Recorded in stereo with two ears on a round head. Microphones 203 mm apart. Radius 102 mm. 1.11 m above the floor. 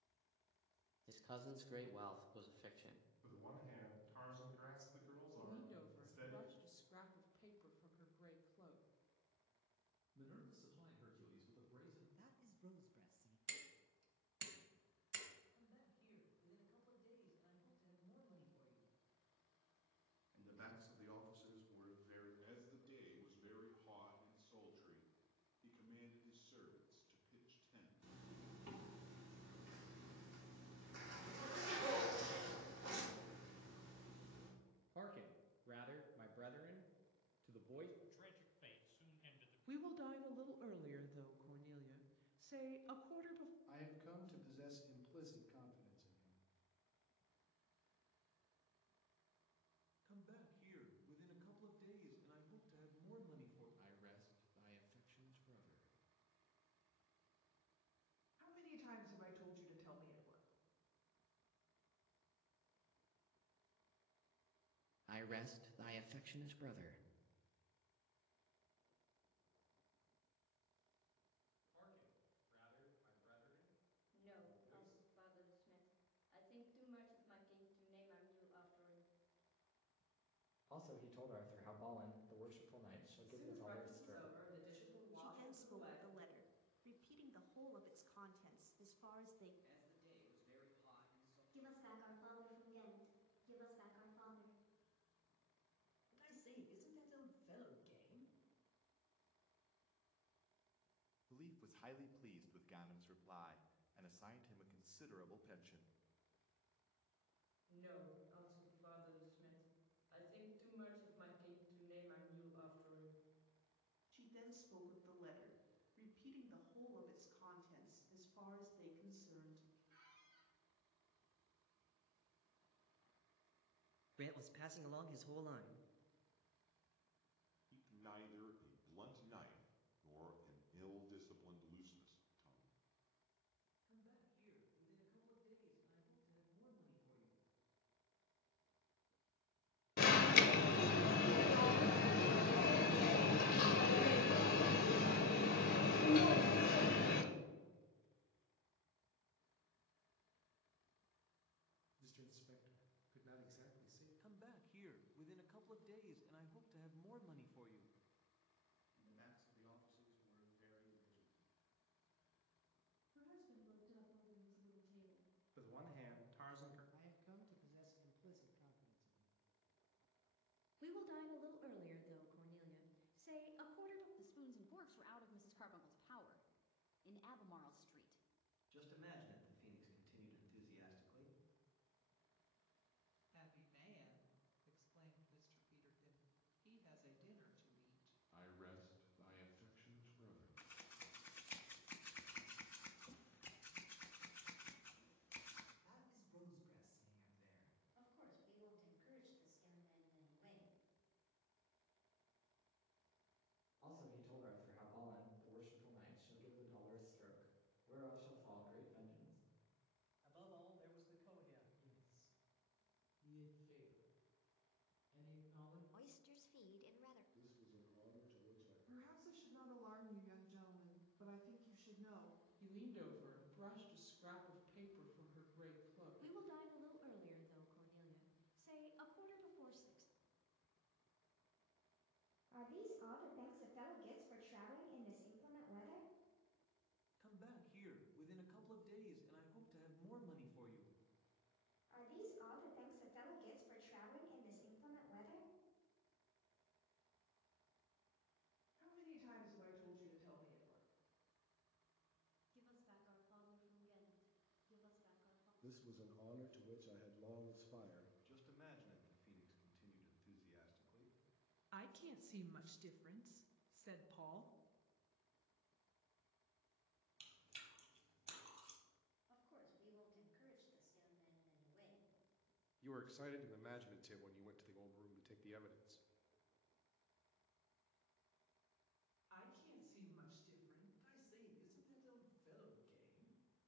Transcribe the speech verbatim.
His cousin's great wealth was a fiction. With one hand, Tarzan grasped the girl's He arm leaned and over and steadied. brushed a scrap of paper from her gray cloak. Minerva supplied Hercules with a brazen... That is rosebreast seed. I'm back here within a couple of days, and I hope to have more money for you. And the backs of the officers were very... As the day was very hot and sultry, he commanded his servants to pitch tents. Hearken, rather, my brethren, to the voice... Tragic fate soon ended the... We will dine a little earlier, though, Cornelia. Say, a quarter before... I have come to possess implicit confidence in you. Come back here within a couple of days, and I hope to have more money for you. I rest thy affections forever. How many times have I told you to tell me at work? I rest thy affectionate brother. Hearken, rather, my brethren. No, answered Father the Smith. I think too much of my king to name our new offering. Also, he told Arthur how Balin, the worshipful knight, shall give his daughter over, the dishes were washed. She then spoke of the letter, repeating the whole of its contents as far as they... As the day was very hot and so... Give us back our father from Ghent. Give us back our father. I say, isn't that old fellow game? Philippe was highly pleased with Ganem's reply, and assigned him a considerable pension. No, answered Father the Smith. I think too much of my king to name our new offering. She then spoke of the letter, repeating the whole of its contents as far as they concerned. Grant was passing along his whole line. Keep neither a blunt knife nor an ill-disciplined looseness of tongue. Come back here within a couple of days, and I hope to have more money for you. Mister Inspector could not exactly say... Come back here within a couple of days, and I hope to have more money for you. And the backs of the officers were very rigid. Her husband looked up over his little table. With one hand, Tarzan... I have come to possess implicit confidence in you. We will dine a little earlier, though, Cornelia. Say, a quarter to... The spoons and forks were out of Missus Carbuncle's power. In Albemarle Street. Just imagine it, the Phoenix continued enthusiastically. Happy man, exclaimed Mister Peterkin. He has a dinner to eat. I rest thy affections forever. That is Rosebreast singing up there. Of course, we won't encourage this young man in any way. Also, he told Arthur how Balin, the worshipful knight, shall give the dolorous stroke, whereof shall fall great vengeance. Above all, there was the coher. Yes. Be it fatal. Any acknowledge? Oysters feed in rather. This was an honor to attend. Perhaps I should not alarm you, young gentlemen, but I think you should know. He leaned over and brushed a scrap of paper from her gray cloak. We will dine a little earlier, though, Cornelia. Say, a quarter before six. Are these all the thanks a fellow gets for traveling in this inclement weather? Come back here within a couple of days, and I hope to have more money for you. Are these all the thanks a fellow gets for traveling in this inclement weather? How many times have I told you to tell me at work? Give us back our father from Ghent. Give us back our father. This was an honor to which I had long aspired. Just imagine it, the Phoenix continued enthusiastically. I can't see much difference, said Paul. Of course, we won't encourage this young man in any way. You were excited and imaginative when you went to the old room to take the evidence. I can't see much different. I say, isn't that old fellow game?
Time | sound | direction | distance
1.1 | a man speaking | 20° right (ahead or behind) | 0.7 m
3.2 | a man speaking | 75° right (ahead or behind) | 3 m
5.4 | a woman speaking | 15° left (ahead or behind) | 1.0 m
10.2 | a man speaking | 20° right (ahead or behind) | 1.2 m
12.2 | a man speaking | 40° right (ahead or behind) | 0.6 m
13.5 | hammering | 45° right (ahead or behind) | 1.4 m
15.5 | a man speaking | 20° left (ahead or behind) | 2.5 m
20.3 | a man speaking | 75° right (ahead or behind) | 1.8 m
22.4 | a man speaking | 20° right (ahead or behind) | 1.6 m
28.0 | a zipper | 55° right (ahead or behind) | 2.5 m
35.0 | a man speaking | 40° right (ahead or behind) | 0.6 m
38.0 | a man speaking | 35° left (ahead or behind) | 0.9 m
39.7 | a woman speaking | 50° right (ahead or behind) | 0.8 m
43.7 | a man speaking | centre (ahead or behind) | 1.6 m
50.0 | a man speaking | 55° right (ahead or behind) | 1.4 m
53.8 | a man speaking | 35° right (ahead or behind) | 0.9 m
58.4 | a woman speaking | 75° right (ahead or behind) | 1.5 m
65.1 | a man speaking | 40° right (ahead or behind) | 0.5 m
71.7 | a man speaking | 65° right (ahead or behind) | 3 m
74.1 | a woman speaking | centre (ahead or behind) | 2 m
80.7 | a man speaking | 5° right (ahead or behind) | 0.9 m
83.2 | a woman speaking | 45° right (ahead or behind) | 3 m
85.2 | a woman speaking | 65° right (ahead or behind) | 0.8 m
89.6 | a man speaking | 45° right (ahead or behind) | 2.5 m
91.5 | a woman speaking | 70° right (ahead or behind) | 3 m
96.1 | a man speaking | 30° left (ahead or behind) | 1.5 m
101.3 | a man speaking | 5° right (ahead or behind) | 0.6 m
107.7 | a woman speaking | 75° right (ahead or behind) | 4 m
114.1 | a woman speaking | 50° right (ahead or behind) | 1.7 m
119.9 | a squeak | 45° right (ahead or behind) | 1.6 m
124.2 | a man speaking | 50° right (ahead or behind) | 0.5 m
127.7 | a man speaking | 15° right (ahead or behind) | 0.7 m
133.8 | a man speaking | 50° right (ahead or behind) | 2.5 m
140.0 | an alarm | 40° left (ahead or behind) | 0.7 m
152.0 | a man speaking | 50° right (ahead or behind) | 1.1 m
154.2 | a man speaking | 5° right (ahead or behind) | 0.6 m
158.9 | a man speaking | 35° left (ahead or behind) | 2 m
163.2 | a woman speaking | 50° right (ahead or behind) | 1.6 m
165.6 | a man speaking | 55° right (ahead or behind) | 1.1 m
166.9 | a man speaking | 75° right (ahead or behind) | 0.7 m
170.8 | a woman speaking | 45° right (ahead or behind) | 1.0 m
174.2 | a woman speaking | 20° left (ahead or behind) | 0.6 m
178.7 | a man speaking | 80° right | 1.9 m
183.3 | a woman speaking | 75° right (ahead or behind) | 1.5 m
188.3 | a man speaking | 10° left (ahead or behind) | 1.1 m
190.6 | scissors | 10° left (ahead or behind) | 0.5 m
195.8 | a man speaking | 80° right | 3.5 m
197.9 | a woman speaking | 30° right (ahead or behind) | 4 m
203.8 | a man speaking | centre (ahead or behind) | 3.5 m
210.2 | a man speaking | 25° right (ahead or behind) | 2.5 m
211.8 | a woman speaking | 30° left (ahead or behind) | 4 m
215.9 | a woman speaking | 75° left (ahead or behind) | 0.5 m
217.3 | a man speaking | 45° right (ahead or behind) | 1.7 m
218.9 | a woman speaking | 70° right (ahead or behind) | 1.0 m
222.6 | a woman speaking | 30° right (ahead or behind) | 2 m
226.2 | a woman speaking | 70° right (ahead or behind) | 1.2 m
232.5 | a woman speaking | 30° right (ahead or behind) | 1.0 m
237.2 | a man speaking | centre (ahead or behind) | 1.3 m
241.9 | a woman speaking | 25° left (ahead or behind) | 3 m
248.8 | a woman speaking | 20° left (ahead or behind) | 4 m
252.5 | a woman speaking | 25° right (ahead or behind) | 2.5 m
255.6 | a man speaking | 10° right (ahead or behind) | 0.7 m
258.2 | a man speaking | centre (ahead or behind) | 1.5 m
261.7 | a woman speaking | 50° right (ahead or behind) | 0.6 m
267.2 | chewing | 30° right (ahead or behind) | 1.5 m
269.3 | a woman speaking | 10° right (ahead or behind) | 3 m
272.8 | a man speaking | centre (ahead or behind) | 0.6 m
279.3 | a woman speaking | 65° right (ahead or behind) | 3 m
280.9 | a man speaking | 5° left (ahead or behind) | 4.5 m